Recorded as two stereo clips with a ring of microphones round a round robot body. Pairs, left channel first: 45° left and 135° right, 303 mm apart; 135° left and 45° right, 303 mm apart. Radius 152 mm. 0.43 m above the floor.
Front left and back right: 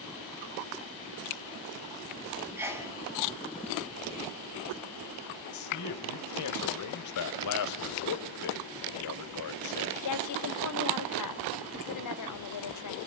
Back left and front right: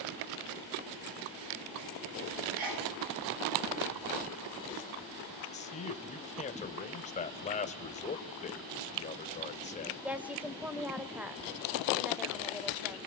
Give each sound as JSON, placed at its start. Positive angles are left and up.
{"t": 2.6, "sound": "a sneeze", "azimuth_deg": -55, "distance_m": 5.0}
{"t": 5.5, "sound": "a man speaking", "azimuth_deg": 70, "distance_m": 2.0}
{"t": 10.0, "sound": "a woman speaking", "azimuth_deg": 40, "distance_m": 1.8}